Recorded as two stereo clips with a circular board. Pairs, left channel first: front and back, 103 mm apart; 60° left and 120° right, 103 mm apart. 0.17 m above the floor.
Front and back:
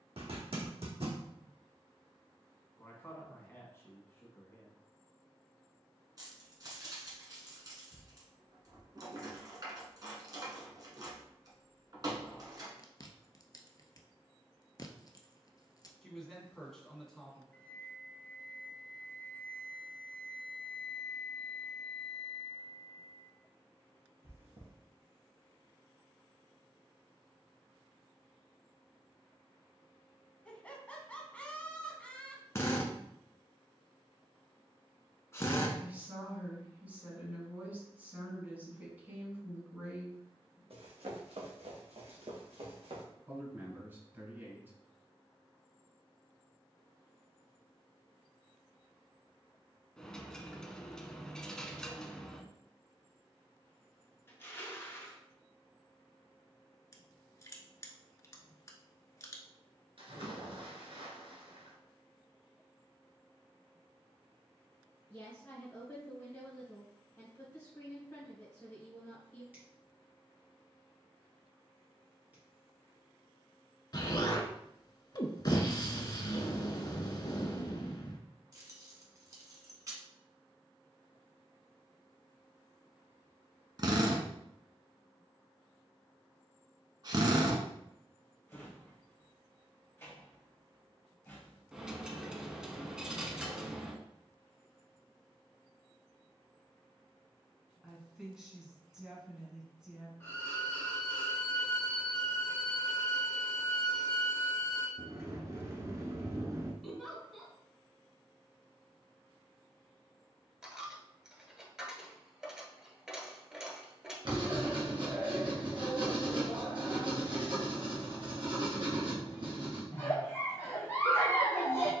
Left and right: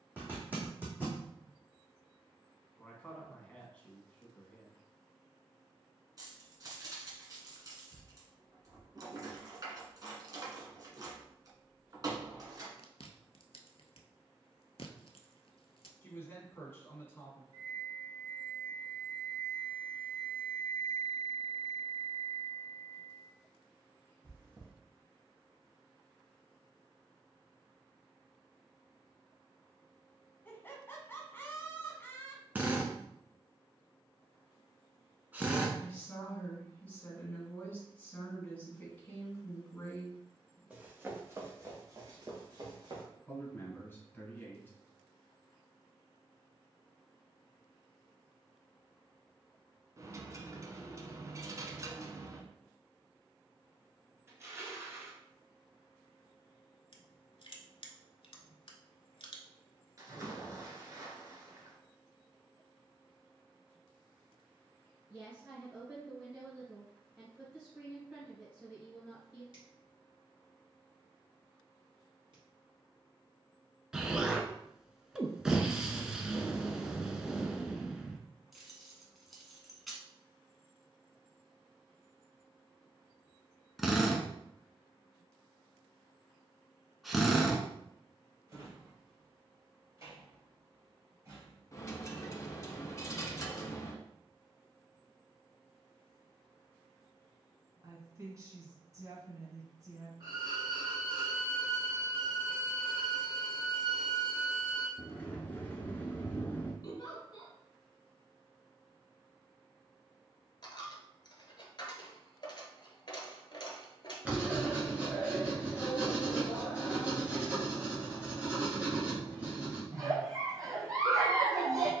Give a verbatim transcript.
When I caught up my hat, she shook her head. She was then perched on the top of... I saw her, he said in a voice that sounded as if it came from the grave. Colored members, thirty-eight. Yes, I have opened the window a little and put the screen in front of it so that you will not feel... I think she's definitely dead.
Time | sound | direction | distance
0.2 | a zipper | 170° left | 2 m
2.8 | a man speaking | 5° left | 1.1 m
6.2 | keys jangling | 150° right | 1.2 m
12.8 | chewing | 45° left | 0.6 m
16.0 | a man speaking | 80° left | 1.5 m
17.5 | a flute | 75° left | 0.5 m
24.2 | chewing | straight behind | 1.7 m
30.4 | laughter | 55° left | 1.0 m
32.5 | a drill | 55° right | 0.8 m
35.8 | a woman speaking | 120° left | 1.8 m
40.7 | running footsteps | 165° left | 1.4 m
43.3 | a man speaking | 120° left | 1.7 m
50.0 | a dropped coin | 80° right | 0.6 m
54.3 | crushing | 65° right | 1.1 m
56.9 | crushing | 50° left | 0.7 m
60.0 | a splash | 165° right | 1.1 m
65.1 | a woman speaking | 65° right | 2.0 m
69.5 | a finger snap | 110° right | 2 m
73.9 | an explosion | 40° right | 0.7 m
78.5 | keys jangling | 150° left | 1.1 m
83.8 | a drill | 150° left | 0.8 m
88.5 | a drawer | 70° right | 2 m
91.7 | a dropped coin | 100° left | 0.6 m
97.8 | a woman speaking | 100° right | 1.2 m
100.2 | a violin | 70° right | 2 m
105.0 | a sliding door | 130° left | 0.9 m
106.8 | a giggle | 90° left | 1.3 m
110.6 | a dropped coin | 95° left | 1.0 m
114.2 | writing | 170° left | 1.6 m
119.9 | a giggle | 65° right | 1.2 m